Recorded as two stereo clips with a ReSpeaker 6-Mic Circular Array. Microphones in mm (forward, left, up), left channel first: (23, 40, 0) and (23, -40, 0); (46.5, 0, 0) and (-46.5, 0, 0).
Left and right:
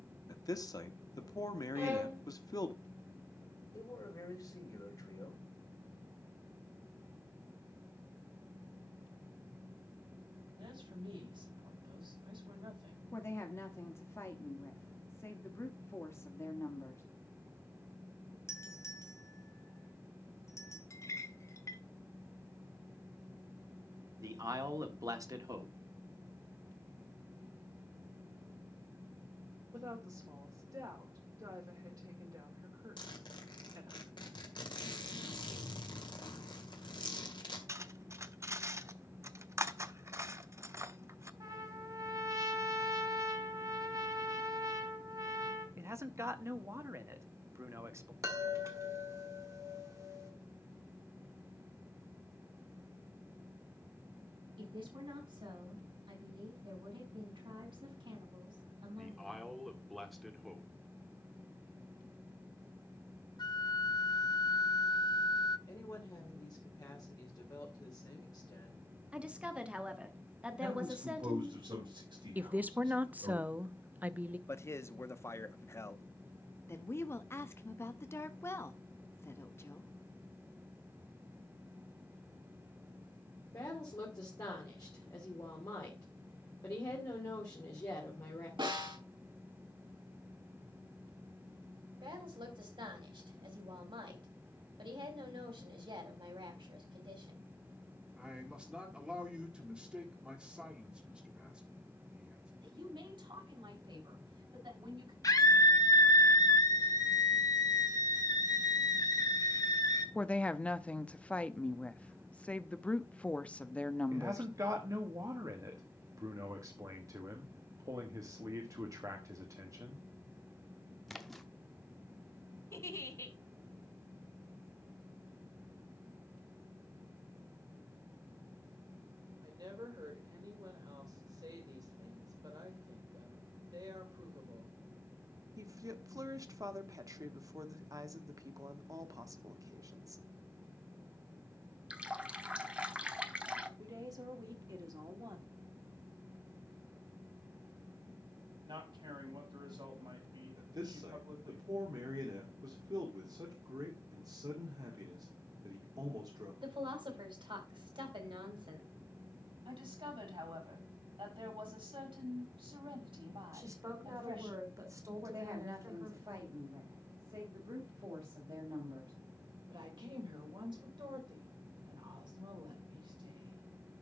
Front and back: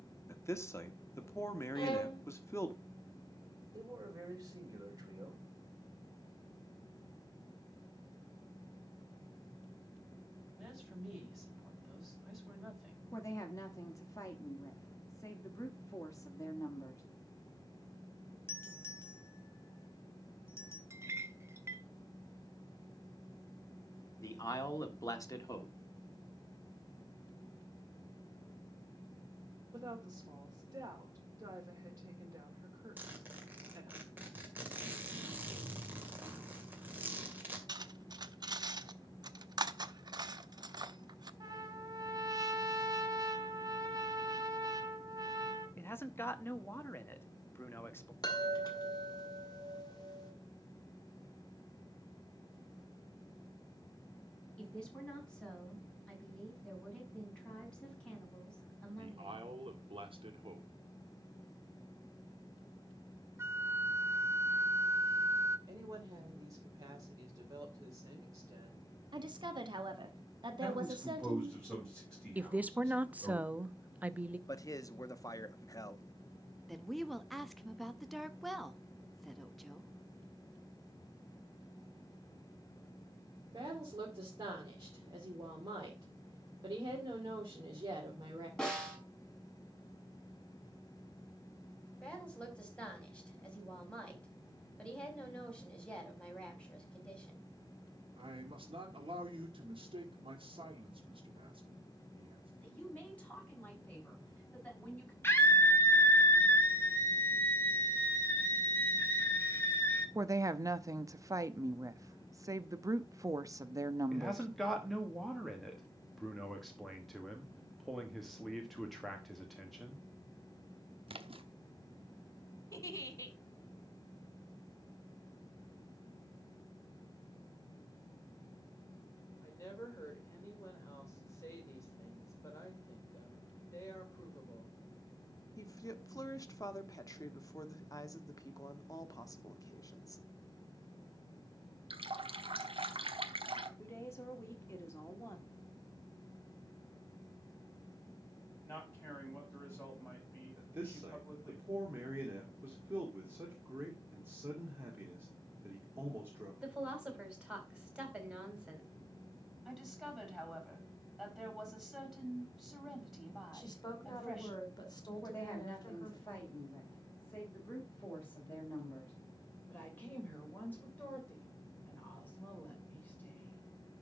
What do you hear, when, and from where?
0.3 s a man speaking: 55° left, 1.2 m
1.8 s a violin: 30° right, 1.5 m
3.7 s a man speaking: 130° left, 4 m
10.6 s a woman speaking: 95° right, 4 m
13.1 s a woman speaking: 40° left, 1.3 m
18.5 s a doorbell: 55° left, 2 m
20.9 s a clink: 130° left, 0.7 m
24.2 s a man speaking: 50° right, 1.4 m
29.7 s a woman speaking: 125° right, 1.9 m
33.0 s a zipper: 110° left, 1.9 m
37.7 s cutlery clinking: 140° right, 0.5 m
41.4 s a trumpet: 135° right, 1.5 m
45.8 s a man speaking: 55° right, 0.9 m
48.2 s a chime: 45° right, 1.8 m
54.6 s a woman speaking: 80° right, 5 m
59.0 s a man speaking: straight behind, 2.0 m
63.4 s a flute: 120° left, 0.5 m
65.7 s a woman speaking: 130° left, 2.5 m
69.1 s a woman speaking: 165° right, 1.1 m
70.6 s a man speaking: 85° right, 4.5 m
72.3 s a woman speaking: 130° right, 0.6 m
74.5 s a man speaking: 40° left, 0.7 m
76.7 s a woman speaking: 85° left, 0.7 m
83.5 s a woman speaking: 130° left, 2 m
88.6 s a snare drum: 85° right, 5 m
92.0 s a woman speaking: 80° right, 3.5 m
98.2 s a man speaking: 170° right, 1.9 m
102.6 s a woman speaking: 75° right, 5 m
105.2 s a scream: 60° left, 0.8 m
110.2 s a woman speaking: 155° left, 0.7 m
114.1 s a man speaking: 90° right, 1.2 m
121.1 s a splash: straight behind, 0.8 m
122.7 s a giggle: 45° left, 0.8 m
129.4 s a woman speaking: 55° right, 3 m
135.6 s a woman speaking: 50° right, 1.1 m
141.9 s a running tap: 165° right, 0.9 m
143.8 s a woman speaking: 55° right, 1.9 m
148.6 s a man speaking: 70° right, 6 m
150.6 s a man speaking: 115° right, 2 m
156.6 s a woman speaking: 100° right, 3.5 m
159.7 s a woman speaking: 90° right, 6.5 m
163.5 s a woman speaking: 40° right, 2.5 m
165.2 s a woman speaking: 65° right, 2.5 m
169.7 s a woman speaking: 70° right, 2.5 m